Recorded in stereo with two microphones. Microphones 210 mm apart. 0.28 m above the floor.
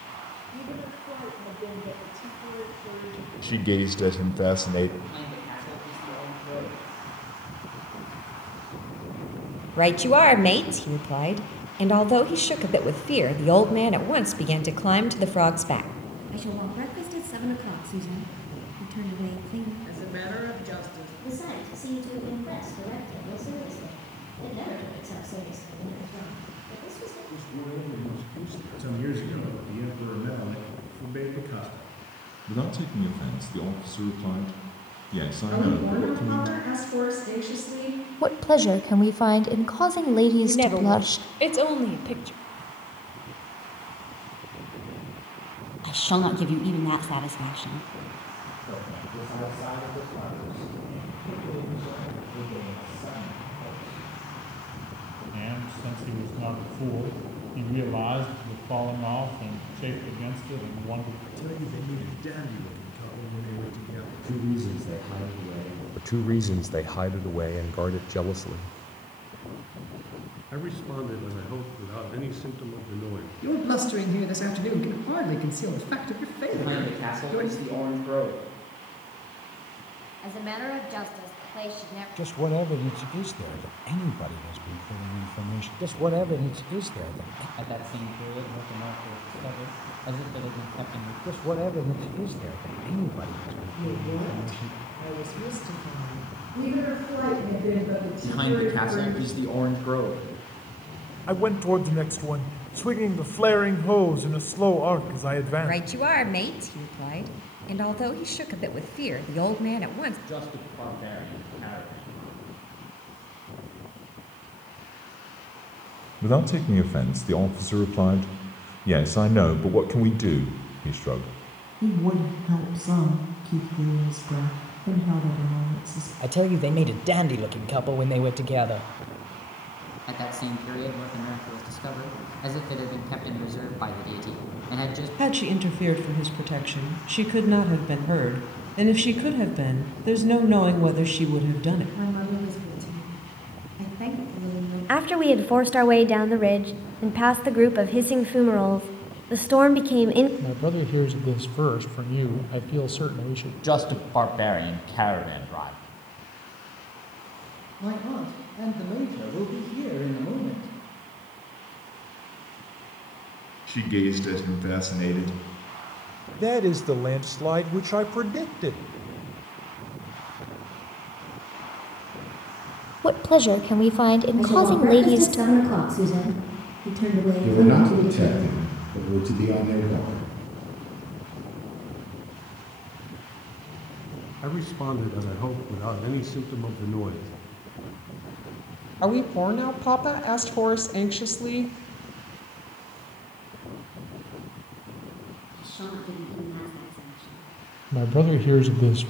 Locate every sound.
0.5 s a woman speaking: 35° right (ahead or behind), 8 m
3.4 s a man speaking: 20° left (ahead or behind), 1.0 m
5.0 s a man speaking: 20° left (ahead or behind), 8.5 m
9.8 s a woman speaking: 30° left (ahead or behind), 1.3 m
16.3 s a woman speaking: 40° right (ahead or behind), 3.5 m
19.9 s a woman speaking: 80° right, 4.5 m
21.2 s a woman speaking: 15° left (ahead or behind), 9 m
27.3 s a man speaking: 65° left (ahead or behind), 4.5 m
28.8 s a man speaking: 60° right (ahead or behind), 4 m
32.5 s a man speaking: 20° left (ahead or behind), 3.5 m
35.5 s a woman speaking: 85° right, 10 m
38.2 s a woman speaking: 20° left (ahead or behind), 1.2 m
40.4 s a woman speaking: 30° left (ahead or behind), 1.3 m
45.8 s a woman speaking: 30° left (ahead or behind), 1.9 m
48.7 s a man speaking: 35° left (ahead or behind), 8.5 m
55.3 s a man speaking: 40° right (ahead or behind), 2 m
61.2 s a man speaking: 65° left (ahead or behind), 2.5 m
64.1 s a man speaking: 20° right (ahead or behind), 3.5 m
66.0 s a man speaking: 15° left (ahead or behind), 1.0 m
70.5 s a man speaking: 5° right (ahead or behind), 3.5 m
73.4 s a man speaking: 65° left (ahead or behind), 3.5 m
76.5 s a man speaking: 15° right (ahead or behind), 7 m
80.2 s a woman speaking: 5° right (ahead or behind), 4 m
82.2 s a man speaking: 30° left (ahead or behind), 1.3 m
85.8 s a man speaking: 20° right (ahead or behind), 1.0 m
87.6 s a man speaking: 25° right (ahead or behind), 1.9 m
91.2 s a man speaking: 5° left (ahead or behind), 1.2 m
93.8 s a woman speaking: 40° left (ahead or behind), 5 m
96.5 s a woman speaking: 75° right (ahead or behind), 6 m
98.2 s a man speaking: 20° left (ahead or behind), 4 m
101.3 s a man speaking: 10° left (ahead or behind), 1.4 m
105.7 s a woman speaking: 50° left (ahead or behind), 1.4 m
110.3 s a man speaking: 20° left (ahead or behind), 5 m
116.2 s a man speaking: 10° left (ahead or behind), 1.2 m
121.8 s a woman speaking: 20° right (ahead or behind), 3 m
126.2 s a man speaking: 30° right (ahead or behind), 1.0 m
130.1 s a man speaking: 20° left (ahead or behind), 3 m
135.2 s a woman speaking: 35° right (ahead or behind), 1.9 m
141.9 s a woman speaking: 45° right (ahead or behind), 4 m
144.9 s a woman speaking: 10° right (ahead or behind), 1.5 m
150.4 s a man speaking: 25° left (ahead or behind), 1.3 m
153.6 s a man speaking: 20° left (ahead or behind), 2.5 m
157.8 s a man speaking: 15° left (ahead or behind), 5.5 m
163.7 s a man speaking: 65° left (ahead or behind), 3.5 m
166.4 s a man speaking: 15° right (ahead or behind), 0.9 m
173.0 s a woman speaking: 25° left (ahead or behind), 1.0 m
174.4 s a woman speaking: 15° right (ahead or behind), 6.5 m
177.4 s a man speaking: 55° right (ahead or behind), 9 m
184.4 s a man speaking: 20° left (ahead or behind), 2.5 m
189.0 s a woman speaking: 30° left (ahead or behind), 1.7 m
195.5 s a woman speaking: 20° left (ahead or behind), 7 m
197.9 s a man speaking: 30° left (ahead or behind), 1.4 m